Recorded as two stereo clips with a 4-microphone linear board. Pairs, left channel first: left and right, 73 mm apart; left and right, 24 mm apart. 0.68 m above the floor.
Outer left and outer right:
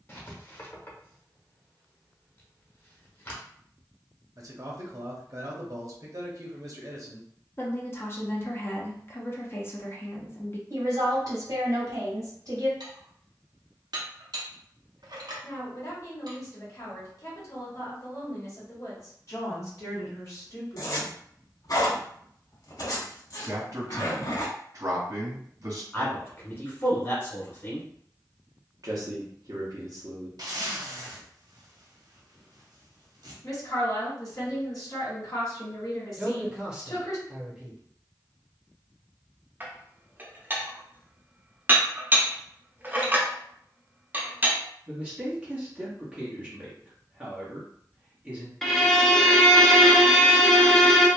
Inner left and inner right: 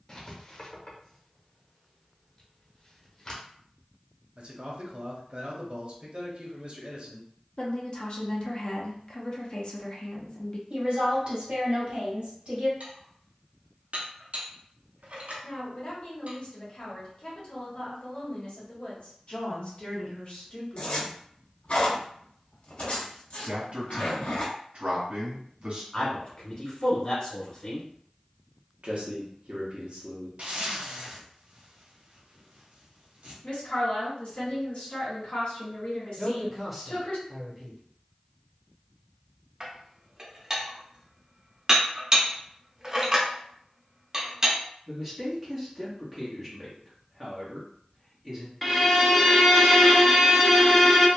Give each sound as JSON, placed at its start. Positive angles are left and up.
{"t": 0.1, "sound": "writing", "side_deg": 30, "distance_m": 0.8}
{"t": 4.4, "sound": "a man speaking", "side_deg": -50, "distance_m": 0.8}
{"t": 7.6, "sound": "a woman speaking", "side_deg": 35, "distance_m": 0.7}
{"t": 10.7, "sound": "a woman speaking", "side_deg": -50, "distance_m": 1.6}
{"t": 12.8, "sound": "dishes clattering", "side_deg": -70, "distance_m": 0.6}
{"t": 15.4, "sound": "a woman speaking", "side_deg": 50, "distance_m": 1.5}
{"t": 19.3, "sound": "a woman speaking", "side_deg": 45, "distance_m": 1.6}
{"t": 20.8, "sound": "a zipper", "side_deg": 55, "distance_m": 1.2}
{"t": 23.5, "sound": "a man speaking", "side_deg": -55, "distance_m": 1.7}
{"t": 25.9, "sound": "a man speaking", "side_deg": 30, "distance_m": 1.4}
{"t": 28.8, "sound": "a man speaking", "side_deg": -50, "distance_m": 0.9}
{"t": 30.4, "sound": "a zipper", "side_deg": -65, "distance_m": 0.9}
{"t": 33.4, "sound": "a woman speaking", "side_deg": 55, "distance_m": 1.7}
{"t": 36.2, "sound": "a man speaking", "side_deg": -10, "distance_m": 0.9}
{"t": 39.6, "sound": "dishes clattering", "side_deg": -25, "distance_m": 0.5}
{"t": 44.9, "sound": "a man speaking", "side_deg": -20, "distance_m": 1.1}
{"t": 48.6, "sound": "a violin", "side_deg": 5, "distance_m": 0.6}